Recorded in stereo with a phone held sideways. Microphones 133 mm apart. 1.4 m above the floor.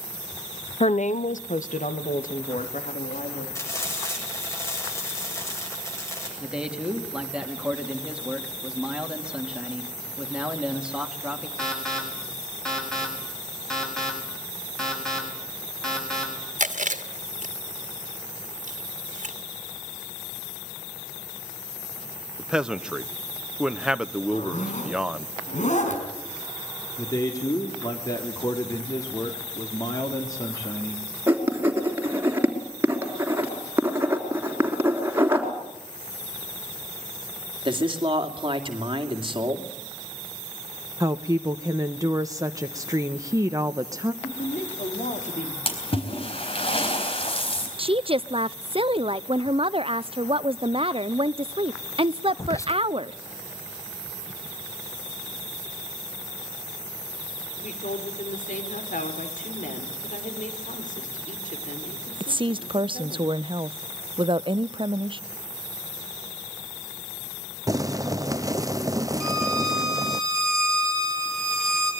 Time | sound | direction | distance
0.8 | a woman speaking | 50° left (ahead or behind) | 0.7 m
3.5 | frying | 20° left (ahead or behind) | 8.5 m
6.4 | a man speaking | 5° right (ahead or behind) | 3 m
11.6 | an alarm | 5° left (ahead or behind) | 6.5 m
16.6 | chewing | 70° right (ahead or behind) | 1.8 m
22.4 | a man speaking | 5° right (ahead or behind) | 0.9 m
24.3 | a zipper | 65° left (ahead or behind) | 5.5 m
27.0 | a man speaking | 25° left (ahead or behind) | 3 m
31.3 | writing | 15° right (ahead or behind) | 3.5 m
37.6 | a man speaking | 40° right (ahead or behind) | 2.5 m
41.0 | a woman speaking | 25° right (ahead or behind) | 0.8 m
44.2 | a man speaking | 65° left (ahead or behind) | 3.5 m
45.7 | a splash | 45° left (ahead or behind) | 4.5 m
47.8 | a woman speaking | 45° right (ahead or behind) | 0.5 m
52.4 | whispering | 20° left (ahead or behind) | 0.8 m
57.6 | a woman speaking | 75° left (ahead or behind) | 4 m
62.2 | a woman speaking | 40° right (ahead or behind) | 0.5 m
67.7 | boiling | 25° right (ahead or behind) | 0.5 m
69.2 | a violin | centre (ahead or behind) | 8 m